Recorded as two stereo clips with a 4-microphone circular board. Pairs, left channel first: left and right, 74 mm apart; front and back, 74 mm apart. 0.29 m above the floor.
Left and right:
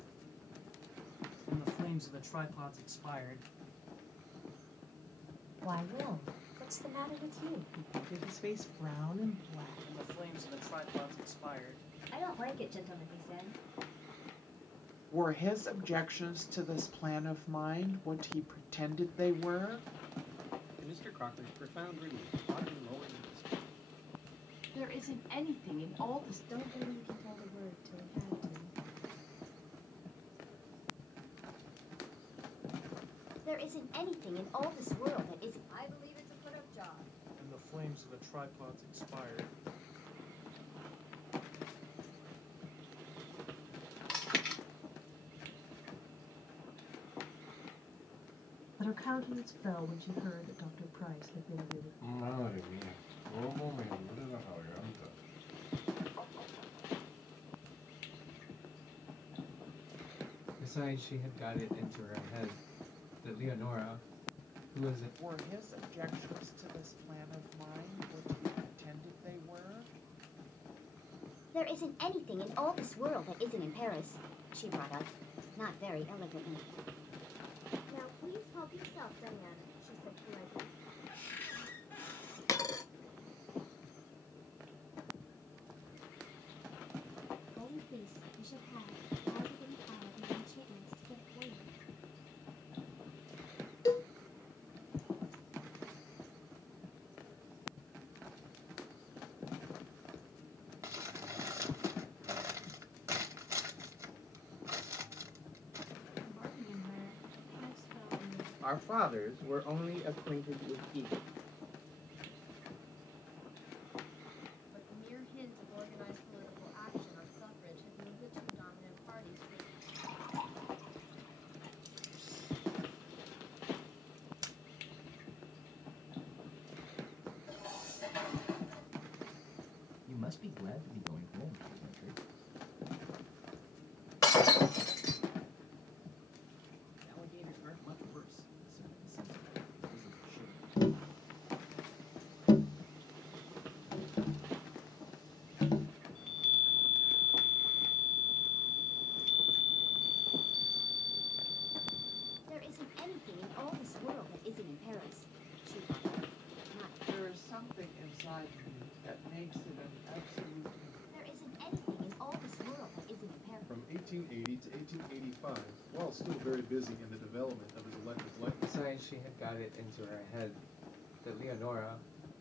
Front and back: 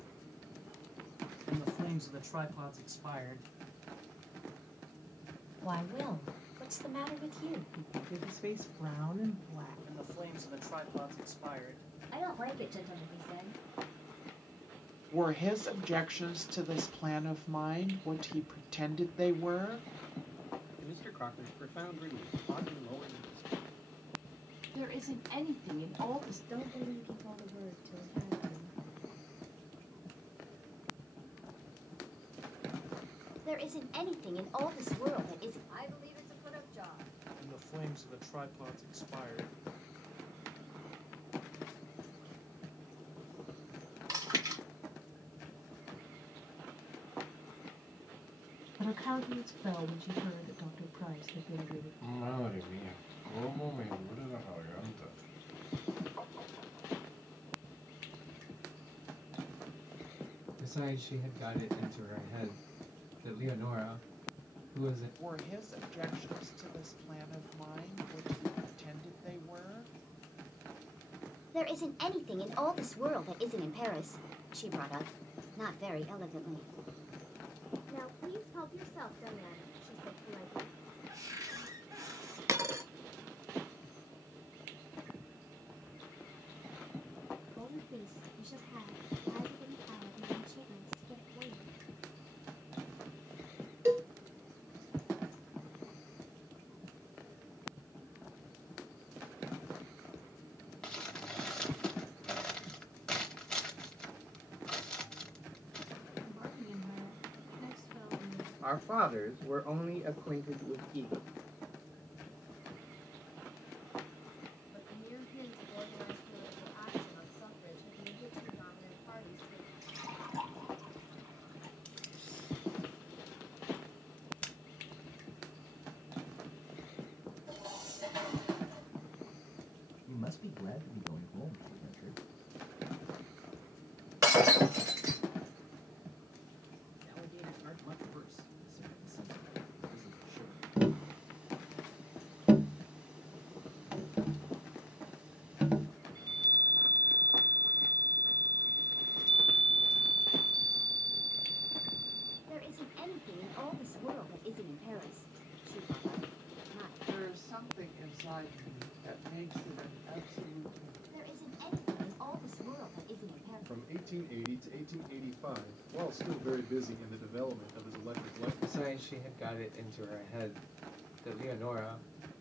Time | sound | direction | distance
1.5 | a man speaking | 135° left | 3 m
5.6 | a woman speaking | 100° right | 1.4 m
7.8 | a woman speaking | straight behind | 0.9 m
9.9 | a man speaking | 150° left | 1.6 m
12.1 | a woman speaking | 155° left | 2.5 m
15.1 | a woman speaking | 110° left | 1.1 m
20.8 | a man speaking | 25° right | 0.9 m
24.7 | a woman speaking | 155° left | 1.9 m
26.5 | a woman speaking | 140° left | 0.9 m
33.5 | a woman speaking | 115° left | 1.0 m
35.7 | a woman speaking | 125° left | 2 m
37.4 | a man speaking | 105° right | 0.9 m
44.1 | chewing | 165° left | 1.7 m
48.8 | a woman speaking | 115° left | 2 m
52.0 | a cough | 75° left | 1.4 m
56.2 | tapping | 80° left | 1.0 m
60.6 | a man speaking | 145° left | 2.5 m
65.2 | a woman speaking | 100° right | 1.0 m
71.5 | a woman speaking | 95° left | 0.9 m
77.9 | a woman speaking | 85° left | 1.0 m
81.1 | a cupboard door | 150° left | 1.1 m
82.5 | a dropped coin | 130° left | 0.6 m
87.5 | a woman speaking | 120° left | 2.5 m
93.8 | a cowbell | 130° left | 1.3 m
100.8 | crumpling | 75° right | 0.8 m
106.2 | a woman speaking | 170° left | 2 m
108.6 | a man speaking | 170° right | 1.1 m
114.7 | a woman speaking | 25° left | 1.3 m
119.8 | a splash | 140° left | 2.5 m
121.8 | tape being pulled | 70° right | 0.7 m
127.5 | dishes clattering | 155° left | 2.5 m
130.1 | a man speaking | 5° right | 1.6 m
134.2 | breaking glass | 135° left | 2.5 m
137.0 | a man speaking | 145° left | 3 m
140.8 | tapping | 105° left | 0.5 m
146.2 | a chime | 165° left | 2 m
152.5 | a woman speaking | 170° right | 1.0 m
157.1 | a woman speaking | 140° left | 2 m
161.1 | a woman speaking | 165° left | 2 m
163.7 | a man speaking | 145° left | 1.1 m
168.6 | a man speaking | 105° left | 1.1 m